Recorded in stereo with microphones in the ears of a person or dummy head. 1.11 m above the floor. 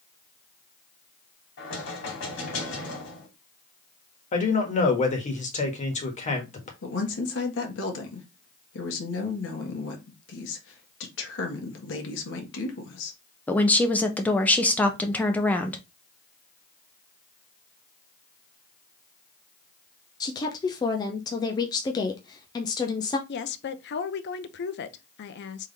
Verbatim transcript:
I do not know whether he has taken into account the... But once inside that building, there was no knowing what these determined ladies might do to us. But when she was at the door, she stopped and turned around. She kept before them till they reached the gate and stood in some... Yes, but how are we going to prove it? I asked.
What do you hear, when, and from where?
1.6 s knocking: 80° left, 2.5 m
4.3 s a man speaking: 40° left (ahead or behind), 1.5 m
6.8 s a woman speaking: 70° left (ahead or behind), 1.6 m
13.5 s a woman speaking: 10° left (ahead or behind), 0.7 m
20.2 s a woman speaking: 25° left (ahead or behind), 0.5 m
23.3 s a woman speaking: 60° left (ahead or behind), 0.6 m